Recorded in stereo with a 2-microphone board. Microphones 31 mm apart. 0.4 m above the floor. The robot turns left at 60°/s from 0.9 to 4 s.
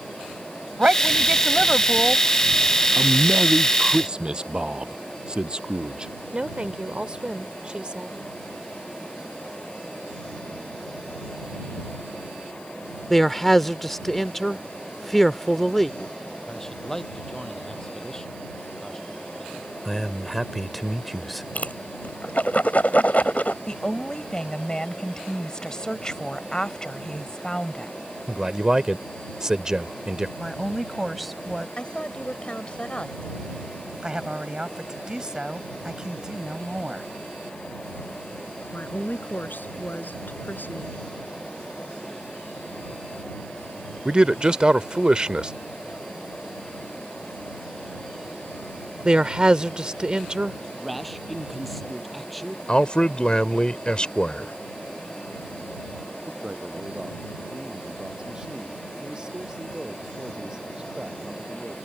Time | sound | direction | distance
0.8 | a woman speaking | 140° right | ?
3.0 | a man speaking | 95° right | ?
6.3 | a woman speaking | 30° right (ahead or behind) | ?
13.1 | a man speaking | 10° left (ahead or behind) | ?
16.5 | a man speaking | 15° left (ahead or behind) | ?
19.9 | a man speaking | centre (ahead or behind) | ?
21.6 | a whoosh | 55° left (ahead or behind) | ?
23.7 | a woman speaking | 20° left (ahead or behind) | ?
28.3 | a man speaking | 15° right (ahead or behind) | ?
30.4 | a woman speaking | centre (ahead or behind) | ?
31.8 | a woman speaking | 35° left (ahead or behind) | ?
34.0 | a woman speaking | 20° right (ahead or behind) | ?
38.7 | a woman speaking | 70° left (ahead or behind) | ?
44.0 | a man speaking | 25° right (ahead or behind) | ?
49.0 | a man speaking | 25° right (ahead or behind) | ?
50.8 | a man speaking | centre (ahead or behind) | ?
52.7 | a man speaking | 30° left (ahead or behind) | ?
56.3 | a man speaking | 25° right (ahead or behind) | ?